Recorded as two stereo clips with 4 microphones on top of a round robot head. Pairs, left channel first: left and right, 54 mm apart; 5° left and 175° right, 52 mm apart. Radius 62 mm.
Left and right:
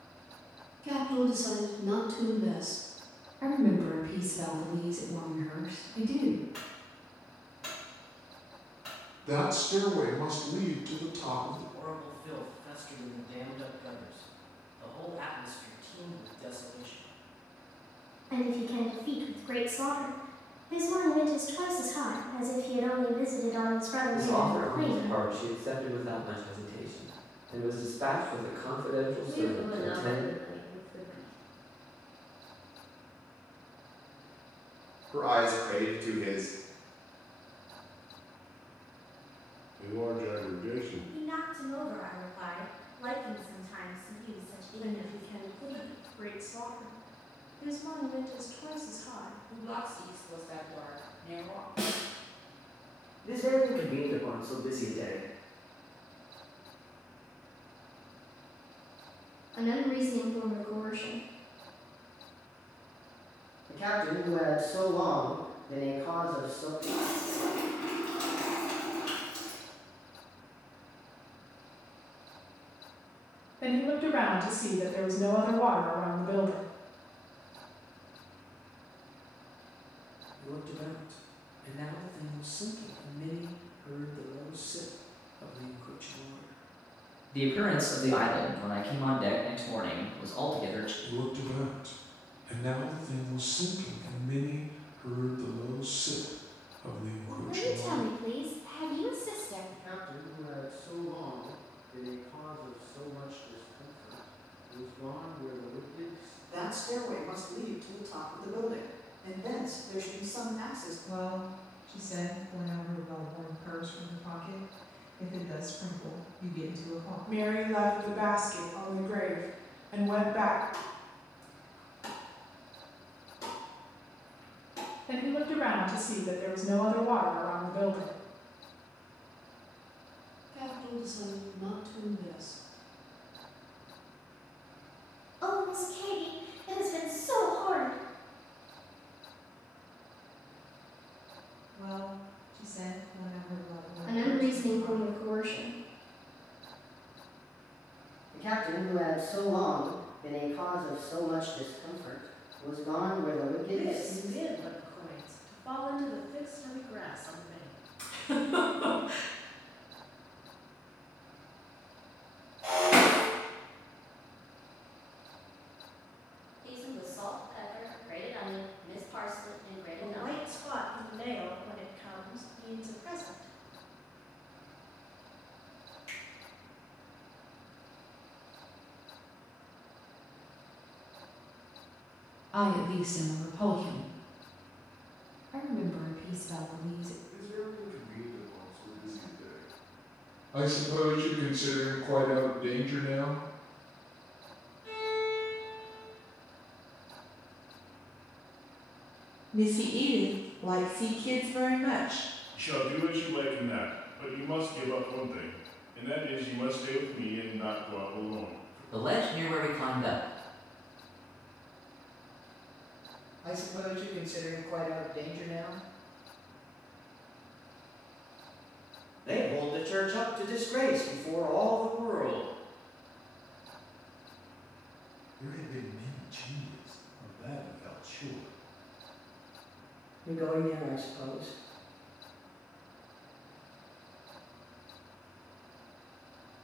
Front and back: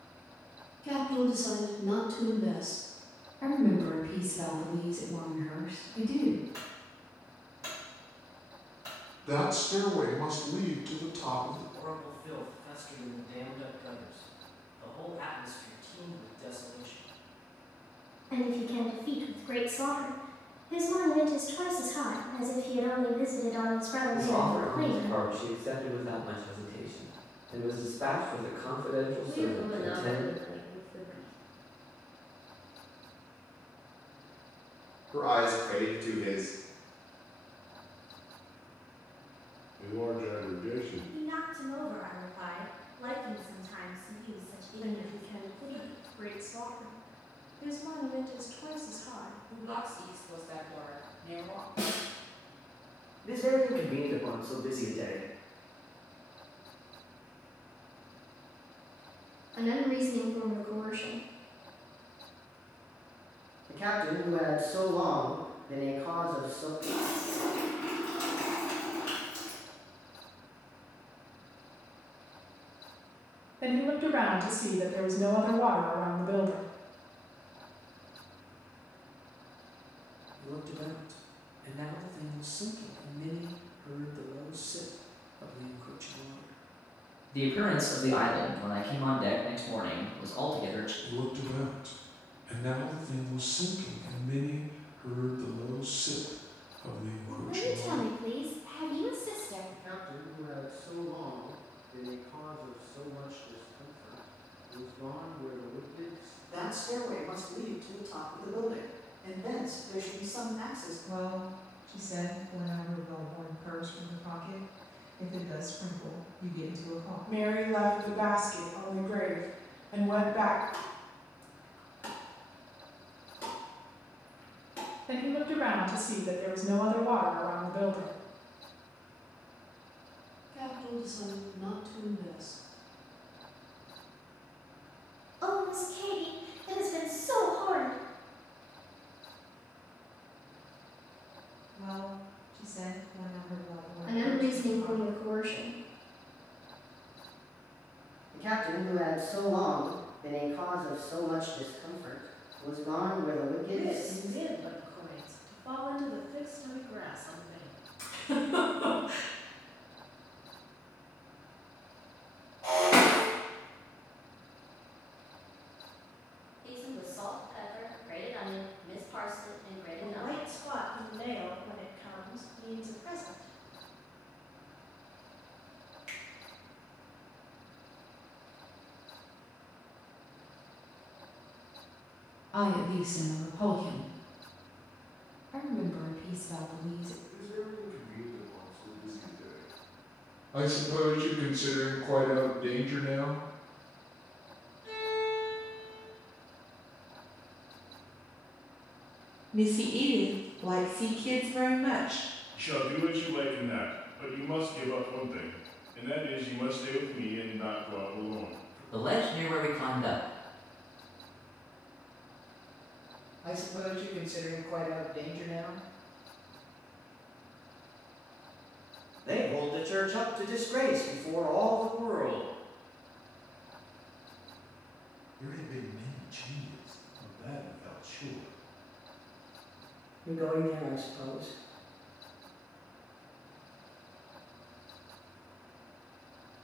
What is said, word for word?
Capital decided not to invest. I remember a piece about Louise at Warminghurst. I do. That stairway must lead to the top of the... Horrible filth festered in the dammed up gutters. The whole atmosphere teemed with desolation. And if he can defeat with great slaughter, his monument is twice as high as if he had only visited on his brother's His offer on his part she accepted without much hesitation, and was dispatched with a confidential servant to attend. Her eyes prayed to his. A large aggregation. He knocked him over, I replied, liking sometimes to use such even if he can plead great slaughter. His monument is twice as high. Who blocks east was that guard, near walk. It is very inconvenient upon so busy a day. An unreasoning form of coercion. The captain, who had so long been a cause of so... Then he looked around to see that there was no other water around the building. He looked about, and now the thing was sinking, and Minnie heard the low sip of the encroaching water. The appearance of the island when I came on deck next morning was altogether... He looked about, and now the thing was sinking, and Minnie heard the low sip of the encroaching water. Will you tell me, please, have you a sister? The captain, who had so long been a cause of so much discomfort, was gone where the wicked... That stairway must lead to the top of the building, and thence there should be some access. Well, she said, pulling out her well-worn purse from her pocket, if it does sprinkle, you get into a hall. Mary left the basket on the grave and went back. Then he looked around to see that there was no other water around the building. Capital decided not to invest. Oh, Miss Katie, it has been so hard. Well, she said, when I heard about an unreasoning form of coercion. The captain, who had so long been a cause of so much discomfort, was gone where the wicked... This did like the coins, to fall into the thick snowy grass on the bank. Seasoned with salt, pepper, grated onion, minced parsley, and grated nutmeg. A white spot on the nail when it comes means a present. I at least am a Republican. I remember a piece about Louise. Is there anything convenient on so busy a day? I suppose you consider him quite out of danger now? Missy Edith likes sea kids very much. You shall do as you like in that, but you must give up one thing, and that is you must stay with me and not go out alone. The ledge near where we climbed up. I suppose you consider him quite out of danger now? They hold the church up to disgrace before all the world. There had been many changes, of that I felt sure. You're going there, I suppose.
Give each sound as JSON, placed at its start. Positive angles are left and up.
{"t": 0.8, "sound": "a woman speaking", "azimuth_deg": -50, "distance_m": 0.7}
{"t": 3.4, "sound": "a woman speaking", "azimuth_deg": -50, "distance_m": 0.8}
{"t": 6.5, "sound": "a clunk", "azimuth_deg": 180, "distance_m": 0.9}
{"t": 9.2, "sound": "a woman speaking", "azimuth_deg": -80, "distance_m": 0.8}
{"t": 11.7, "sound": "a man speaking", "azimuth_deg": -40, "distance_m": 1.1}
{"t": 18.3, "sound": "a woman speaking", "azimuth_deg": -50, "distance_m": 1.3}
{"t": 24.1, "sound": "a man speaking", "azimuth_deg": -105, "distance_m": 1.1}
{"t": 29.2, "sound": "a woman speaking", "azimuth_deg": 105, "distance_m": 0.5}
{"t": 35.1, "sound": "a man speaking", "azimuth_deg": -40, "distance_m": 0.7}
{"t": 39.8, "sound": "a man speaking", "azimuth_deg": -45, "distance_m": 0.6}
{"t": 41.1, "sound": "a woman speaking", "azimuth_deg": 175, "distance_m": 0.5}
{"t": 44.8, "sound": "a woman speaking", "azimuth_deg": 50, "distance_m": 0.5}
{"t": 49.5, "sound": "a woman speaking", "azimuth_deg": 155, "distance_m": 1.0}
{"t": 51.8, "sound": "a snare drum", "azimuth_deg": 10, "distance_m": 0.8}
{"t": 53.2, "sound": "a man speaking", "azimuth_deg": 75, "distance_m": 0.7}
{"t": 59.5, "sound": "a woman speaking", "azimuth_deg": 145, "distance_m": 0.5}
{"t": 63.7, "sound": "a man speaking", "azimuth_deg": 135, "distance_m": 0.6}
{"t": 66.8, "sound": "a splash", "azimuth_deg": 30, "distance_m": 1.2}
{"t": 73.6, "sound": "a woman speaking", "azimuth_deg": 145, "distance_m": 0.6}
{"t": 80.4, "sound": "a man speaking", "azimuth_deg": 155, "distance_m": 0.6}
{"t": 87.3, "sound": "a man speaking", "azimuth_deg": 30, "distance_m": 0.5}
{"t": 91.0, "sound": "a man speaking", "azimuth_deg": -105, "distance_m": 0.8}
{"t": 97.3, "sound": "a woman speaking", "azimuth_deg": 145, "distance_m": 0.5}
{"t": 99.7, "sound": "a man speaking", "azimuth_deg": -175, "distance_m": 0.7}
{"t": 106.5, "sound": "a woman speaking", "azimuth_deg": -105, "distance_m": 1.3}
{"t": 111.0, "sound": "a woman speaking", "azimuth_deg": 165, "distance_m": 0.9}
{"t": 117.3, "sound": "a woman speaking", "azimuth_deg": -30, "distance_m": 0.7}
{"t": 120.7, "sound": "a pop", "azimuth_deg": 65, "distance_m": 0.6}
{"t": 125.1, "sound": "a woman speaking", "azimuth_deg": 150, "distance_m": 0.6}
{"t": 130.5, "sound": "a woman speaking", "azimuth_deg": -80, "distance_m": 0.8}
{"t": 135.4, "sound": "a woman speaking", "azimuth_deg": 160, "distance_m": 0.7}
{"t": 141.8, "sound": "a woman speaking", "azimuth_deg": -80, "distance_m": 0.8}
{"t": 144.0, "sound": "a woman speaking", "azimuth_deg": -130, "distance_m": 0.6}
{"t": 148.3, "sound": "a man speaking", "azimuth_deg": 145, "distance_m": 1.2}
{"t": 153.7, "sound": "a woman speaking", "azimuth_deg": -175, "distance_m": 0.6}
{"t": 158.0, "sound": "a giggle", "azimuth_deg": 25, "distance_m": 0.6}
{"t": 162.6, "sound": "breaking glass", "azimuth_deg": -20, "distance_m": 1.0}
{"t": 166.6, "sound": "a woman speaking", "azimuth_deg": 60, "distance_m": 1.0}
{"t": 170.0, "sound": "a woman speaking", "azimuth_deg": -15, "distance_m": 0.7}
{"t": 176.1, "sound": "a finger snap", "azimuth_deg": 115, "distance_m": 0.6}
{"t": 182.5, "sound": "a woman speaking", "azimuth_deg": 10, "distance_m": 0.7}
{"t": 185.5, "sound": "a woman speaking", "azimuth_deg": -70, "distance_m": 0.5}
{"t": 187.3, "sound": "a man speaking", "azimuth_deg": -60, "distance_m": 1.2}
{"t": 190.5, "sound": "a man speaking", "azimuth_deg": -125, "distance_m": 0.7}
{"t": 194.8, "sound": "a violin", "azimuth_deg": 65, "distance_m": 1.6}
{"t": 199.5, "sound": "a woman speaking", "azimuth_deg": 120, "distance_m": 0.5}
{"t": 202.5, "sound": "a man speaking", "azimuth_deg": -110, "distance_m": 1.4}
{"t": 208.9, "sound": "a man speaking", "azimuth_deg": -60, "distance_m": 1.2}
{"t": 213.4, "sound": "a man speaking", "azimuth_deg": -110, "distance_m": 1.4}
{"t": 219.2, "sound": "a man speaking", "azimuth_deg": 155, "distance_m": 0.6}
{"t": 225.4, "sound": "a man speaking", "azimuth_deg": -175, "distance_m": 0.6}
{"t": 230.2, "sound": "a man speaking", "azimuth_deg": 155, "distance_m": 1.0}